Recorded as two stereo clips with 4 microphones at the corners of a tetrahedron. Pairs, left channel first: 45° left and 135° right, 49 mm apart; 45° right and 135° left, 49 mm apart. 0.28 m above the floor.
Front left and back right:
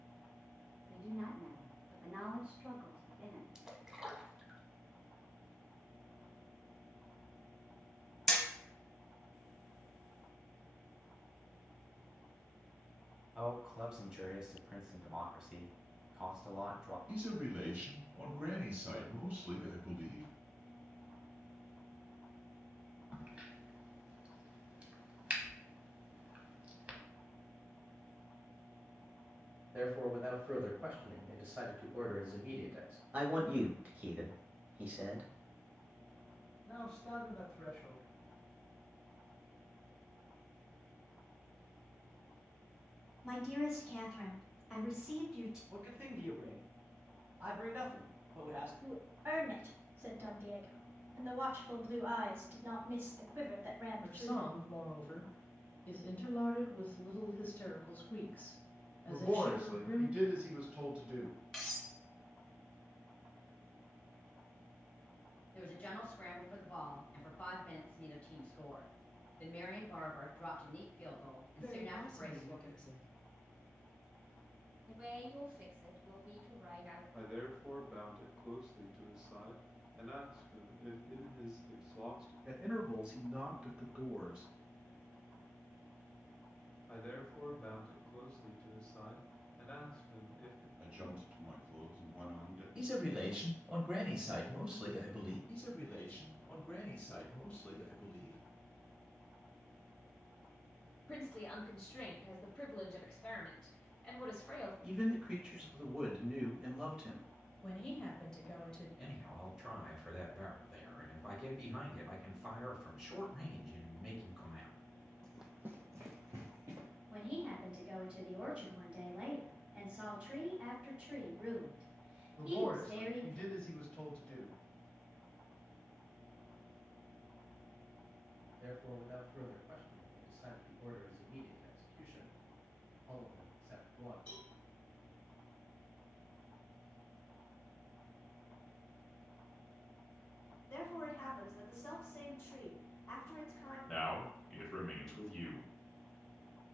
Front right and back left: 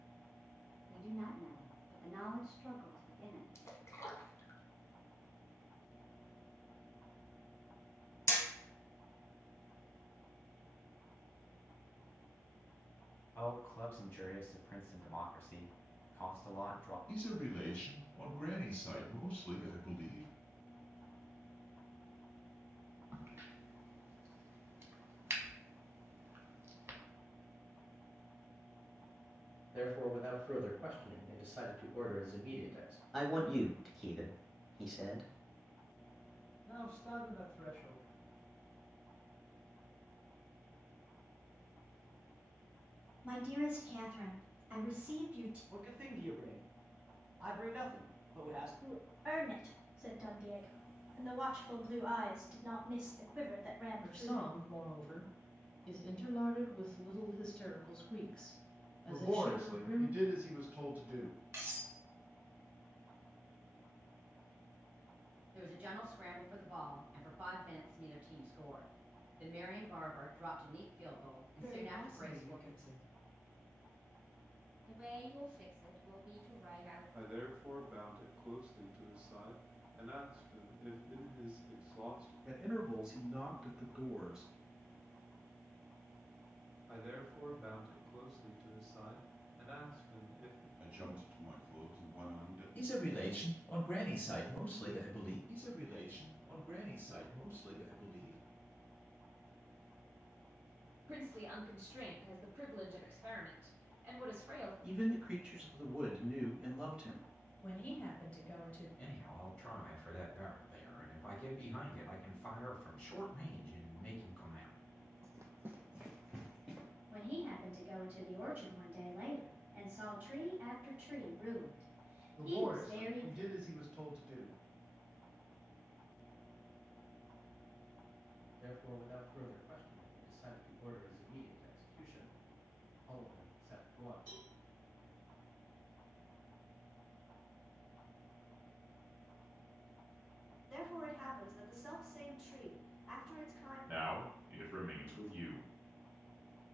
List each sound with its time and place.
0.9 s a woman speaking: 145° right, 1.1 m
3.5 s a splash: 60° right, 0.7 m
8.3 s hammering: 35° right, 0.9 m
13.3 s a man speaking: 65° right, 1.3 m
17.1 s a man speaking: 95° right, 1.6 m
23.1 s a crack: 160° left, 0.7 m
29.7 s a man speaking: 170° right, 1.7 m
33.1 s a man speaking: 135° right, 1.1 m
36.7 s a man speaking: 25° right, 1.6 m
43.2 s a woman speaking: 150° left, 1.4 m
45.7 s a man speaking: 160° right, 1.6 m
48.8 s a woman speaking: 145° right, 1.9 m
54.0 s a woman speaking: 15° left, 1.1 m
59.1 s a man speaking: 170° left, 1.4 m
61.5 s cutlery clinking: 130° left, 0.9 m
65.5 s a woman speaking: 85° left, 1.4 m
71.6 s a woman speaking: 15° right, 0.9 m
74.9 s a woman speaking: 165° right, 1.9 m
77.1 s a man speaking: 165° left, 0.9 m
82.4 s a man speaking: 160° right, 1.0 m
86.9 s a man speaking: 35° left, 0.9 m
90.8 s a man speaking: straight behind, 1.1 m
92.8 s a man speaking: 75° right, 1.3 m
95.5 s a man speaking: 105° left, 1.8 m
101.1 s a woman speaking: 110° left, 1.4 m
104.8 s a man speaking: straight behind, 1.0 m
107.6 s a woman speaking: 20° right, 1.0 m
109.0 s a man speaking: 80° right, 1.2 m
115.2 s running footsteps: 120° left, 0.7 m; by 116.9 s 130° right, 2.0 m
117.1 s a woman speaking: 170° left, 1.1 m
122.4 s a man speaking: 90° left, 1.5 m
128.6 s a man speaking: 140° right, 1.9 m
134.3 s a cowbell: 100° left, 1.7 m
140.7 s a woman speaking: 45° left, 1.5 m
143.9 s a man speaking: 125° left, 1.2 m